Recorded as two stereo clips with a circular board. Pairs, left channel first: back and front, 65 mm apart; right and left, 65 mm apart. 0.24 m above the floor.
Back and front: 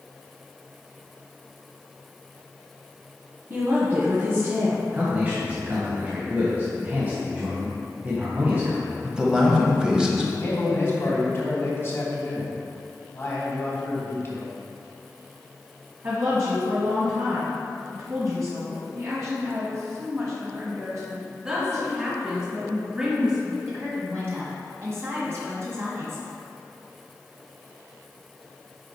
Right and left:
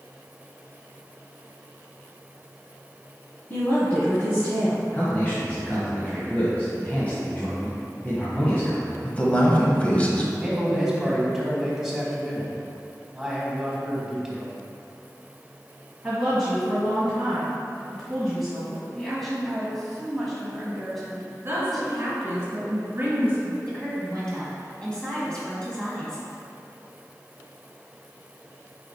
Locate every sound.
3.5 s a woman speaking: 40° right, 1.6 m
4.9 s a man speaking: 45° right, 1.5 m
9.0 s a man speaking: 60° right, 1.0 m
10.4 s a man speaking: 170° left, 1.8 m
16.0 s a woman speaking: straight ahead, 1.9 m
18.9 s a woman speaking: 5° right, 2.0 m
21.4 s a woman speaking: 70° left, 1.9 m
23.7 s a woman speaking: 20° right, 2 m